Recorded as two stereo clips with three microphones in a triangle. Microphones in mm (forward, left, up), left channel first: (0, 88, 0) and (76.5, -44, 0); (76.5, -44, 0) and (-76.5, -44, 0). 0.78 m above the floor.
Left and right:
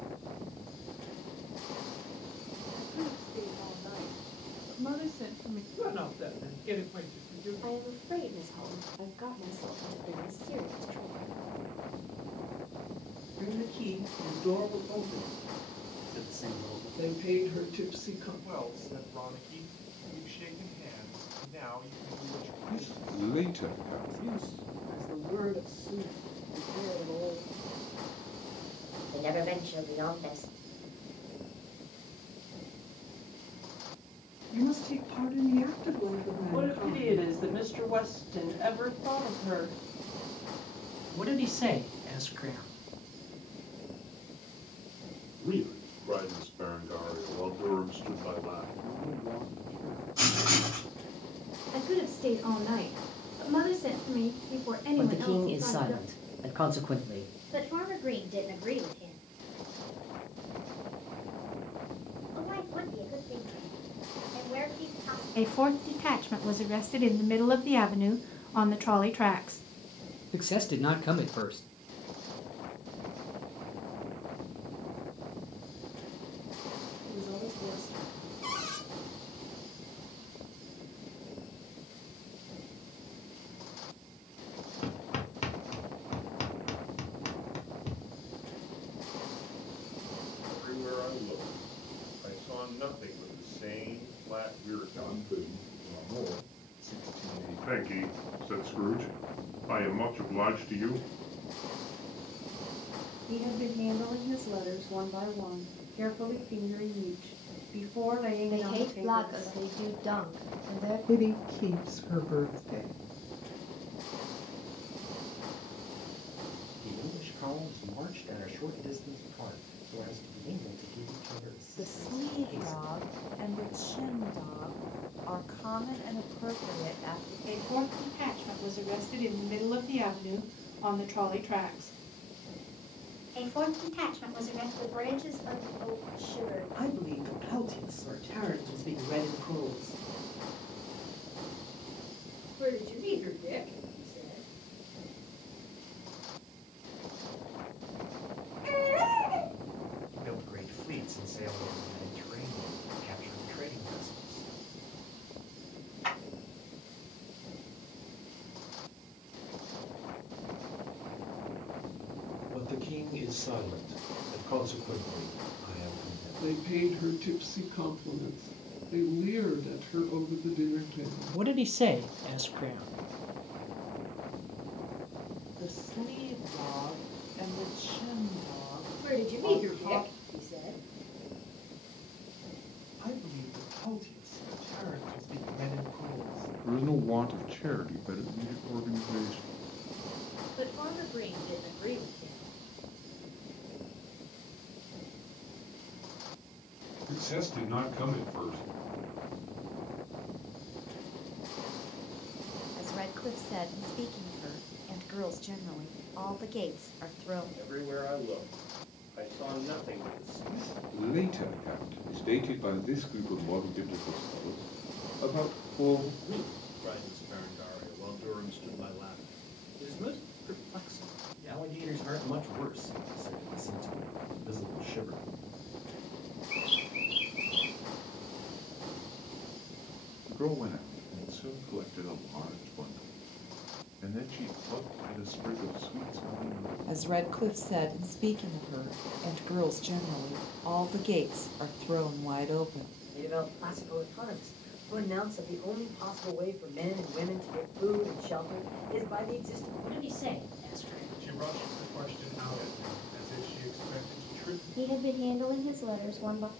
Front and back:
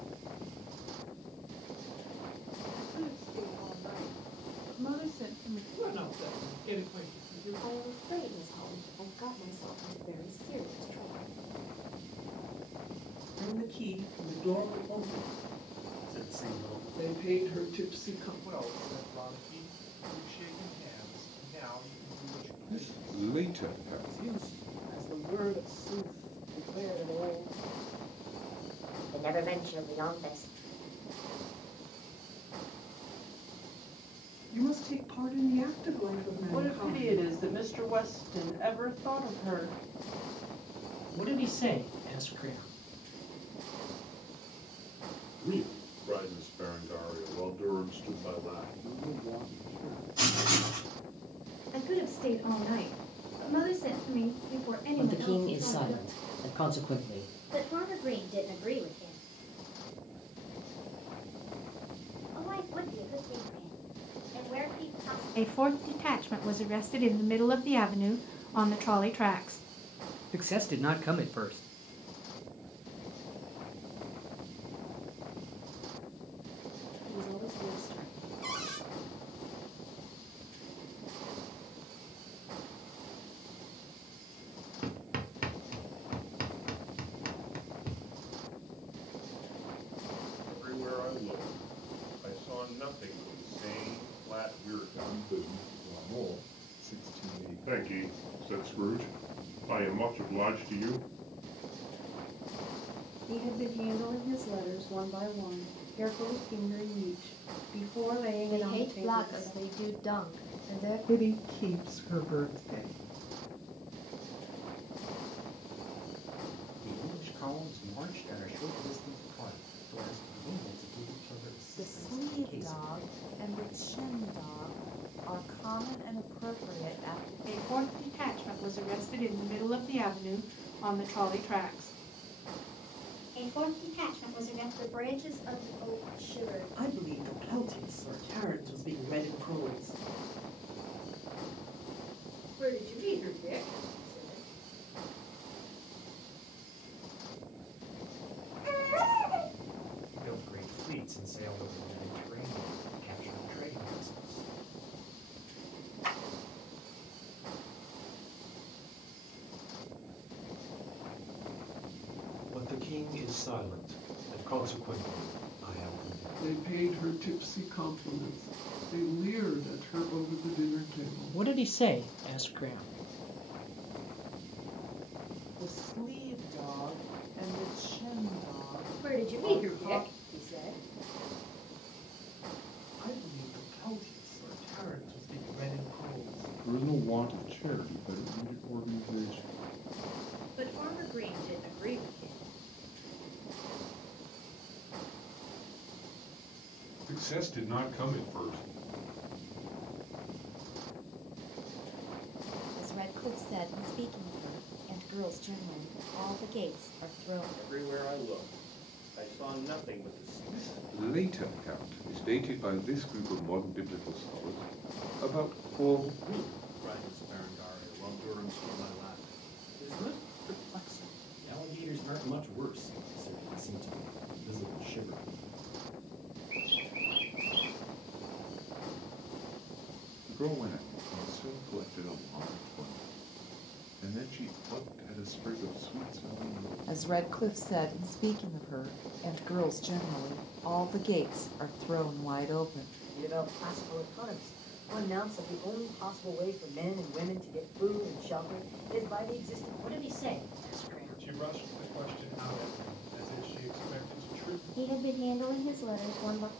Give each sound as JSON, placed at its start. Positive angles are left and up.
{"t": 2.8, "sound": "a woman speaking", "azimuth_deg": -120, "distance_m": 2.5}
{"t": 5.7, "sound": "a woman speaking", "azimuth_deg": -130, "distance_m": 2.5}
{"t": 7.6, "sound": "a woman speaking", "azimuth_deg": -35, "distance_m": 1.0}
{"t": 13.4, "sound": "a man speaking", "azimuth_deg": -95, "distance_m": 3.5}
{"t": 17.0, "sound": "a woman speaking", "azimuth_deg": -95, "distance_m": 1.6}
{"t": 18.4, "sound": "a man speaking", "azimuth_deg": -115, "distance_m": 3.5}
{"t": 22.7, "sound": "a man speaking", "azimuth_deg": 150, "distance_m": 0.6}
{"t": 24.1, "sound": "a man speaking", "azimuth_deg": -115, "distance_m": 1.1}
{"t": 29.1, "sound": "a woman speaking", "azimuth_deg": -75, "distance_m": 1.2}
{"t": 34.5, "sound": "a woman speaking", "azimuth_deg": 95, "distance_m": 1.4}
{"t": 36.5, "sound": "a woman speaking", "azimuth_deg": -110, "distance_m": 3.5}
{"t": 41.1, "sound": "a man speaking", "azimuth_deg": 25, "distance_m": 1.4}
{"t": 45.4, "sound": "a man speaking", "azimuth_deg": -115, "distance_m": 1.8}
{"t": 48.8, "sound": "a man speaking", "azimuth_deg": -130, "distance_m": 3.0}
{"t": 50.2, "sound": "writing", "azimuth_deg": -120, "distance_m": 1.9}
{"t": 51.7, "sound": "a woman speaking", "azimuth_deg": 10, "distance_m": 1.0}
{"t": 55.0, "sound": "a woman speaking", "azimuth_deg": 10, "distance_m": 0.9}
{"t": 57.5, "sound": "a woman speaking", "azimuth_deg": -95, "distance_m": 3.0}
{"t": 62.4, "sound": "a woman speaking", "azimuth_deg": -95, "distance_m": 2.5}
{"t": 65.3, "sound": "a woman speaking", "azimuth_deg": 60, "distance_m": 0.5}
{"t": 70.3, "sound": "a man speaking", "azimuth_deg": 115, "distance_m": 0.6}
{"t": 77.1, "sound": "a woman speaking", "azimuth_deg": -90, "distance_m": 2.5}
{"t": 78.4, "sound": "a cupboard door", "azimuth_deg": -95, "distance_m": 2.0}
{"t": 84.8, "sound": "hammering", "azimuth_deg": 160, "distance_m": 0.7}
{"t": 90.5, "sound": "a man speaking", "azimuth_deg": -100, "distance_m": 2.0}
{"t": 94.9, "sound": "a man speaking", "azimuth_deg": -135, "distance_m": 1.3}
{"t": 97.7, "sound": "a man speaking", "azimuth_deg": -150, "distance_m": 1.7}
{"t": 103.3, "sound": "a woman speaking", "azimuth_deg": -95, "distance_m": 3.0}
{"t": 108.5, "sound": "a woman speaking", "azimuth_deg": -30, "distance_m": 0.7}
{"t": 111.1, "sound": "a woman speaking", "azimuth_deg": 55, "distance_m": 0.7}
{"t": 116.8, "sound": "a man speaking", "azimuth_deg": -65, "distance_m": 1.5}
{"t": 121.8, "sound": "a woman speaking", "azimuth_deg": 60, "distance_m": 0.7}
{"t": 127.5, "sound": "a woman speaking", "azimuth_deg": -80, "distance_m": 1.2}
{"t": 133.3, "sound": "a woman speaking", "azimuth_deg": 30, "distance_m": 1.5}
{"t": 134.8, "sound": "a woman speaking", "azimuth_deg": -105, "distance_m": 3.0}
{"t": 136.8, "sound": "a woman speaking", "azimuth_deg": -150, "distance_m": 1.1}
{"t": 142.6, "sound": "a woman speaking", "azimuth_deg": -95, "distance_m": 1.9}
{"t": 148.6, "sound": "a baby crying", "azimuth_deg": -115, "distance_m": 1.9}
{"t": 150.1, "sound": "a man speaking", "azimuth_deg": -115, "distance_m": 3.5}
{"t": 156.0, "sound": "a clap", "azimuth_deg": -105, "distance_m": 3.5}
{"t": 162.5, "sound": "a woman speaking", "azimuth_deg": -95, "distance_m": 2.0}
{"t": 166.4, "sound": "a woman speaking", "azimuth_deg": -70, "distance_m": 1.6}
{"t": 171.3, "sound": "a man speaking", "azimuth_deg": -35, "distance_m": 0.6}
{"t": 175.6, "sound": "a woman speaking", "azimuth_deg": -110, "distance_m": 1.6}
{"t": 179.0, "sound": "a woman speaking", "azimuth_deg": -95, "distance_m": 1.4}
{"t": 183.0, "sound": "a woman speaking", "azimuth_deg": -105, "distance_m": 3.0}
{"t": 186.6, "sound": "a man speaking", "azimuth_deg": 25, "distance_m": 0.6}
{"t": 190.6, "sound": "a woman speaking", "azimuth_deg": 175, "distance_m": 0.9}
{"t": 197.1, "sound": "a man speaking", "azimuth_deg": -100, "distance_m": 3.0}
{"t": 202.8, "sound": "a woman speaking", "azimuth_deg": -155, "distance_m": 0.6}
{"t": 207.6, "sound": "a man speaking", "azimuth_deg": -130, "distance_m": 3.5}
{"t": 210.5, "sound": "a man speaking", "azimuth_deg": 85, "distance_m": 1.0}
{"t": 216.2, "sound": "a man speaking", "azimuth_deg": -110, "distance_m": 2.0}
{"t": 221.4, "sound": "a man speaking", "azimuth_deg": -135, "distance_m": 2.5}
{"t": 226.5, "sound": "a bird", "azimuth_deg": 125, "distance_m": 0.6}
{"t": 230.3, "sound": "a man speaking", "azimuth_deg": -125, "distance_m": 0.7}
{"t": 236.9, "sound": "a woman speaking", "azimuth_deg": -50, "distance_m": 0.6}
{"t": 243.1, "sound": "a man speaking", "azimuth_deg": -110, "distance_m": 3.5}
{"t": 249.8, "sound": "a man speaking", "azimuth_deg": -95, "distance_m": 1.9}
{"t": 251.2, "sound": "a man speaking", "azimuth_deg": -125, "distance_m": 2.5}
{"t": 254.8, "sound": "a woman speaking", "azimuth_deg": -30, "distance_m": 0.8}